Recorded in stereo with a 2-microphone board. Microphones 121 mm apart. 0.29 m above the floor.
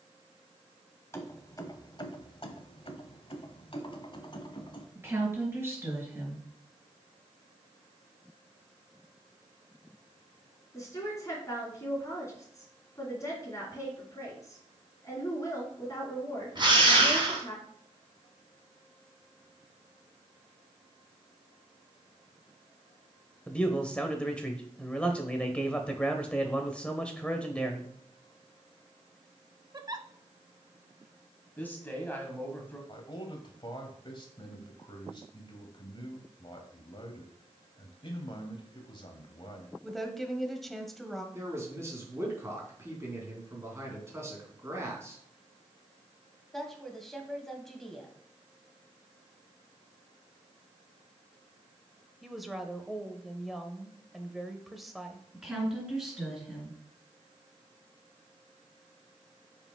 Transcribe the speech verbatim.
Count understood him. The stewards have found few apologists, for the dead cannot pay for praise, and who will, without reward, endure the time. The bugles sounded the retreat, and reluctantly they gave up the ground which they had won with so much courage and daring. This day I have overthrown. I ordered the five best men of the crews into a canoe lightly loaded, and in a moment it was underway. Without giving it a chance to rock, there was Missus Woodcock peeping at him from behind a tussock of grass. Such were the shepherds of Judea. He was rather old and young, and very precise. Count understood him.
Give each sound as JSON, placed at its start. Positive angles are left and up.
{"t": 1.1, "sound": "keys jangling", "side_deg": 25, "distance_m": 1.1}
{"t": 5.0, "sound": "a woman speaking", "side_deg": -20, "distance_m": 3.5}
{"t": 10.7, "sound": "a woman speaking", "side_deg": 25, "distance_m": 2.5}
{"t": 16.6, "sound": "a drill", "side_deg": -40, "distance_m": 3.0}
{"t": 23.5, "sound": "a man speaking", "side_deg": 10, "distance_m": 0.9}
{"t": 29.7, "sound": "a giggle", "side_deg": -35, "distance_m": 0.5}
{"t": 31.6, "sound": "a man speaking", "side_deg": 15, "distance_m": 2.0}
{"t": 32.9, "sound": "a man speaking", "side_deg": 40, "distance_m": 1.3}
{"t": 39.8, "sound": "a woman speaking", "side_deg": 0, "distance_m": 1.2}
{"t": 41.3, "sound": "a man speaking", "side_deg": -25, "distance_m": 3.0}
{"t": 46.5, "sound": "a woman speaking", "side_deg": 5, "distance_m": 1.6}
{"t": 52.2, "sound": "a woman speaking", "side_deg": 0, "distance_m": 0.9}
{"t": 55.3, "sound": "a woman speaking", "side_deg": -5, "distance_m": 4.0}